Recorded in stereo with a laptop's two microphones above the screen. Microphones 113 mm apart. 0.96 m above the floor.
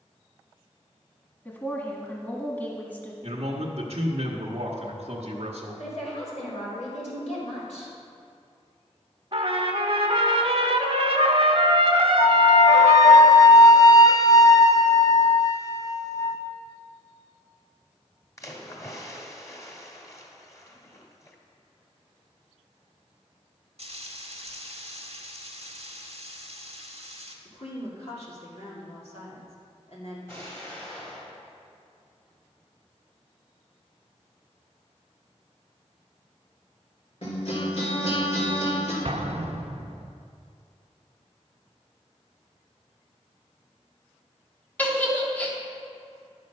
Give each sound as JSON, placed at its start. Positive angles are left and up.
{"t": 1.4, "sound": "a woman speaking", "side_deg": 15, "distance_m": 1.5}
{"t": 3.2, "sound": "a man speaking", "side_deg": -60, "distance_m": 1.0}
{"t": 5.8, "sound": "a woman speaking", "side_deg": 80, "distance_m": 3.0}
{"t": 9.3, "sound": "a trumpet", "side_deg": -50, "distance_m": 1.1}
{"t": 12.2, "sound": "a flute", "side_deg": 30, "distance_m": 0.5}
{"t": 18.4, "sound": "a splash", "side_deg": 30, "distance_m": 1.6}
{"t": 23.8, "sound": "frying", "side_deg": -60, "distance_m": 1.2}
{"t": 27.4, "sound": "a woman speaking", "side_deg": 60, "distance_m": 2.5}
{"t": 30.3, "sound": "an explosion", "side_deg": 20, "distance_m": 3.0}
{"t": 37.2, "sound": "a guitar", "side_deg": 60, "distance_m": 2.5}
{"t": 39.0, "sound": "an explosion", "side_deg": -60, "distance_m": 0.7}
{"t": 44.8, "sound": "a giggle", "side_deg": 15, "distance_m": 0.9}